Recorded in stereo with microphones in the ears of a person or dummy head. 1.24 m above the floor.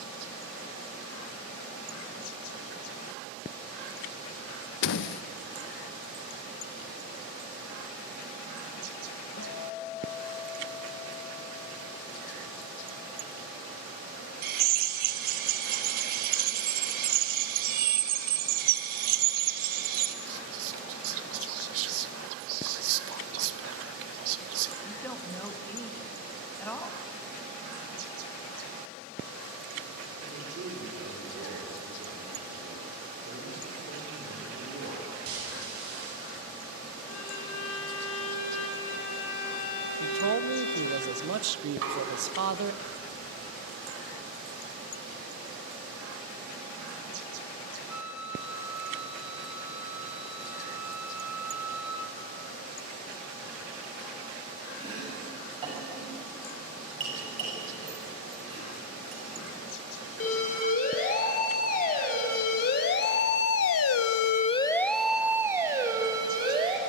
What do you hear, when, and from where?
4.8 s a door slam: 55° left (ahead or behind), 0.6 m
9.4 s a guitar: 45° left (ahead or behind), 1.5 m
14.4 s a drill: 50° right (ahead or behind), 1.4 m
20.3 s whispering: 80° right, 0.9 m
24.9 s a man speaking: 10° left (ahead or behind), 1.5 m
30.2 s a man speaking: 60° right (ahead or behind), 5 m
35.2 s frying: 60° right (ahead or behind), 9 m
37.1 s a violin: 65° left (ahead or behind), 5 m
40.0 s a man speaking: 80° right, 0.8 m
41.7 s knocking: 80° right, 4 m
47.9 s a flute: 10° right (ahead or behind), 1.0 m
54.8 s chopping: 35° right (ahead or behind), 6 m
60.2 s a siren: 45° left (ahead or behind), 4 m; by 66.8 s 25° right (ahead or behind), 2.5 m